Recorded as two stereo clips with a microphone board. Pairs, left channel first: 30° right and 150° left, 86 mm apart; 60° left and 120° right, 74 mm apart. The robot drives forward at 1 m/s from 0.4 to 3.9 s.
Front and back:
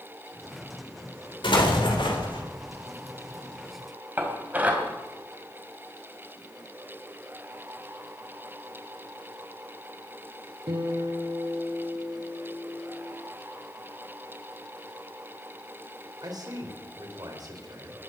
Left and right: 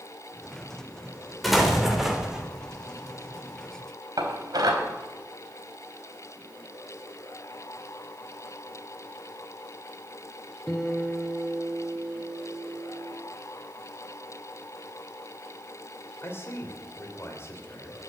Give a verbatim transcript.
I see, replied Sister Harriet.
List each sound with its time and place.
1.4 s an explosion: 30° right, 3.5 m; by 2.4 s 40° right, 3 m
4.2 s dishes clattering: 140° right, 3.5 m
10.7 s a guitar: 150° left, 2.0 m
16.2 s a man speaking: 115° left, 3 m